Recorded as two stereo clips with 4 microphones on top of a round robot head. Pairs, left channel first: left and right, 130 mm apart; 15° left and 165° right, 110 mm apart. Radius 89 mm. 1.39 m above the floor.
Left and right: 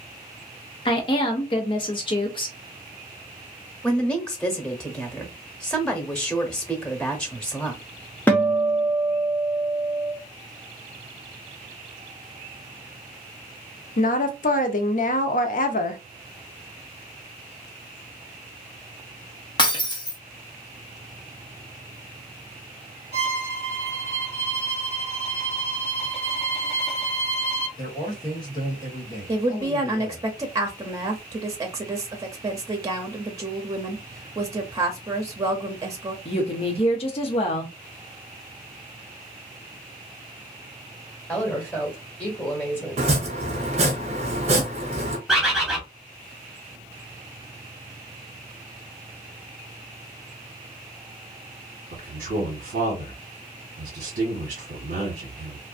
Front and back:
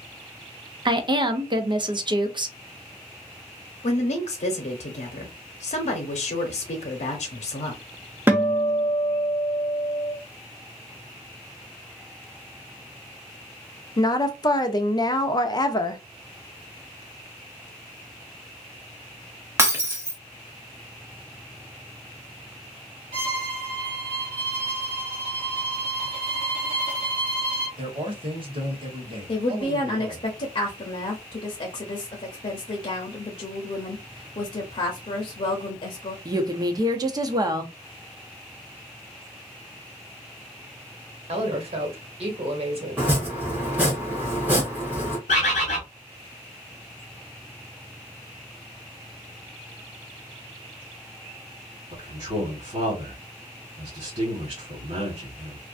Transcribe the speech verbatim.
I am, good Missus Jukes. When the Minks visited together, somebody was sure to speak of the bachelor slump. Not a farthing now or ever. There are things done every day. There would be an unexpected aftermath to this exodus of expensively gowned and bejeweled women with their prosperous, well-groomed escort. You could meet here just as well. Eleanor felt equal amazement. A controlling father was distinguished from managing him.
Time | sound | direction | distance
0.8 | a woman speaking | 145° left | 0.6 m
3.8 | a woman speaking | 5° left | 0.8 m
8.3 | a guitar | 155° left | 0.6 m
14.0 | a woman speaking | 70° left | 0.6 m
19.6 | breaking glass | 140° left | 0.7 m
23.1 | a violin | 175° right | 1.7 m
27.8 | a man speaking | 155° left | 1.3 m
29.3 | a woman speaking | 25° right | 0.6 m
36.2 | a woman speaking | 140° left | 0.8 m
41.3 | a woman speaking | 170° left | 1.5 m
43.0 | chopping | 90° right | 0.6 m
45.3 | a bird | straight ahead | 0.7 m
51.9 | a man speaking | 120° right | 1.1 m